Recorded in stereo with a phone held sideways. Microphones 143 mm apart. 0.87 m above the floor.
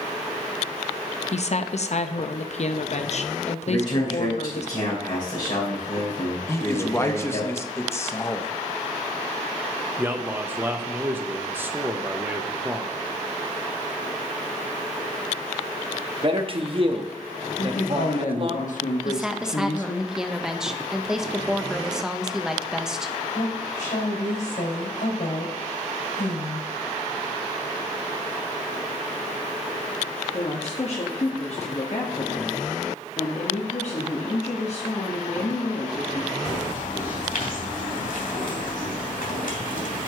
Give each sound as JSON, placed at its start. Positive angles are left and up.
{"t": 1.3, "sound": "a woman speaking", "side_deg": 55, "distance_m": 0.6}
{"t": 3.7, "sound": "a man speaking", "side_deg": 55, "distance_m": 3.0}
{"t": 6.5, "sound": "a man speaking", "side_deg": 20, "distance_m": 0.9}
{"t": 10.0, "sound": "a man speaking", "side_deg": -15, "distance_m": 0.9}
{"t": 16.2, "sound": "a man speaking", "side_deg": -40, "distance_m": 0.9}
{"t": 17.6, "sound": "a man speaking", "side_deg": 70, "distance_m": 1.3}
{"t": 19.1, "sound": "a woman speaking", "side_deg": -5, "distance_m": 0.8}
{"t": 23.3, "sound": "a woman speaking", "side_deg": 75, "distance_m": 3.5}
{"t": 30.3, "sound": "a woman speaking", "side_deg": 50, "distance_m": 1.3}
{"t": 36.5, "sound": "a bird", "side_deg": 85, "distance_m": 2.5}